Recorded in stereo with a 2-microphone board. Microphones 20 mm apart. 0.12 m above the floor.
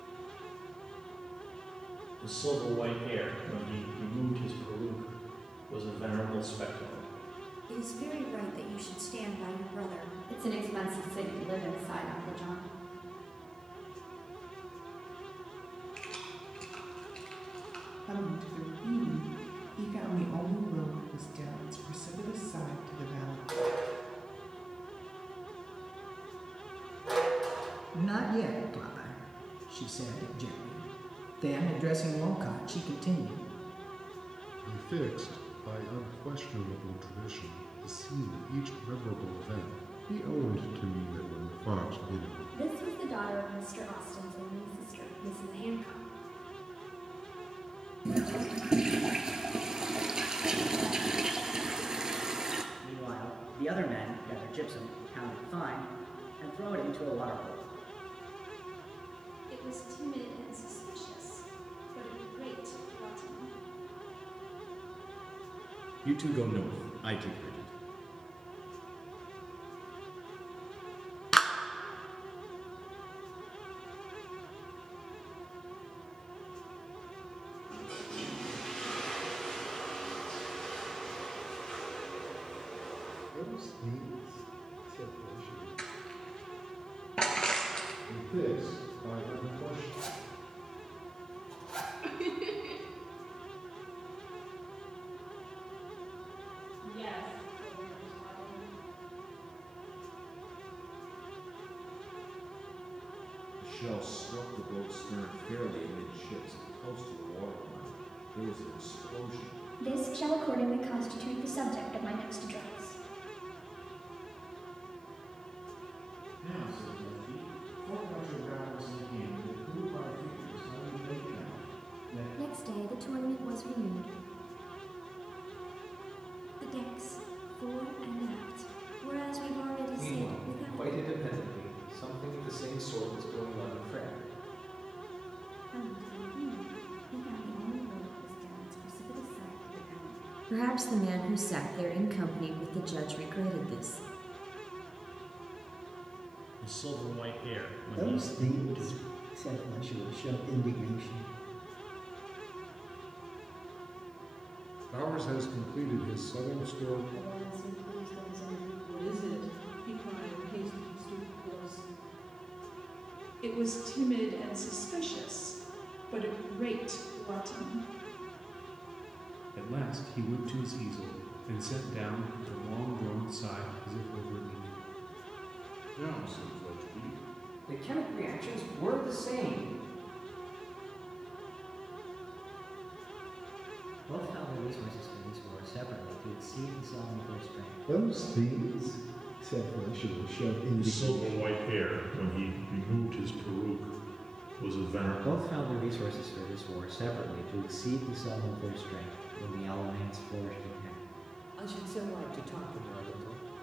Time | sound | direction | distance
2.2 | a man speaking | 30° left (ahead or behind) | 5.5 m
7.7 | a woman speaking | 20° left (ahead or behind) | 2.5 m
10.3 | a woman speaking | 5° right (ahead or behind) | 4 m
16.0 | keys jangling | 45° left (ahead or behind) | 1.9 m
18.1 | a woman speaking | 30° right (ahead or behind) | 2 m
23.5 | dishes clattering | 5° left (ahead or behind) | 3 m
27.9 | a man speaking | 15° left (ahead or behind) | 1.1 m
34.6 | a man speaking | 35° right (ahead or behind) | 1.3 m
40.1 | a man speaking | 5° right (ahead or behind) | 1.1 m
42.5 | a woman speaking | 45° left (ahead or behind) | 3 m
48.0 | a toilet flushing | 40° right (ahead or behind) | 1.0 m
52.8 | a man speaking | 40° left (ahead or behind) | 1.3 m
59.5 | a woman speaking | 10° left (ahead or behind) | 3 m
66.0 | a man speaking | centre (ahead or behind) | 1.4 m
71.3 | a clap | 20° left (ahead or behind) | 0.8 m
77.7 | a toilet flushing | 70° left (ahead or behind) | 4.5 m
83.3 | a man speaking | 50° right (ahead or behind) | 2.0 m
85.8 | crushing | 50° left (ahead or behind) | 2 m
88.1 | a man speaking | 55° right (ahead or behind) | 6 m
89.9 | a zipper | 45° left (ahead or behind) | 3 m
92.0 | laughter | 55° right (ahead or behind) | 2.5 m
96.8 | a woman speaking | 25° left (ahead or behind) | 5.5 m
103.6 | a man speaking | 30° left (ahead or behind) | 1.7 m
109.8 | a woman speaking | 45° left (ahead or behind) | 3.5 m
116.4 | a man speaking | 55° right (ahead or behind) | 4.5 m
122.4 | a woman speaking | 25° left (ahead or behind) | 1.3 m
126.6 | a woman speaking | 15° left (ahead or behind) | 1.5 m
130.0 | a man speaking | 20° left (ahead or behind) | 4.5 m
135.7 | a woman speaking | 20° right (ahead or behind) | 2 m
140.5 | a woman speaking | 15° right (ahead or behind) | 1.2 m
146.6 | a man speaking | 30° left (ahead or behind) | 1.5 m
148.0 | a man speaking | 25° right (ahead or behind) | 2 m
154.9 | a man speaking | 35° left (ahead or behind) | 1.6 m
157.1 | a woman speaking | 70° left (ahead or behind) | 4.5 m
158.8 | a woman speaking | 55° right (ahead or behind) | 2.5 m
163.4 | a woman speaking | 35° left (ahead or behind) | 2.5 m
169.6 | a man speaking | 30° right (ahead or behind) | 2 m
176.0 | a man speaking | 35° left (ahead or behind) | 3.5 m
177.7 | a man speaking | 20° left (ahead or behind) | 4.5 m
184.1 | a man speaking | 5° left (ahead or behind) | 1.6 m
187.9 | a man speaking | 30° left (ahead or behind) | 1.7 m
190.8 | a man speaking | 15° right (ahead or behind) | 2.5 m
195.2 | a man speaking | centre (ahead or behind) | 1.3 m
201.6 | a man speaking | 20° left (ahead or behind) | 3.5 m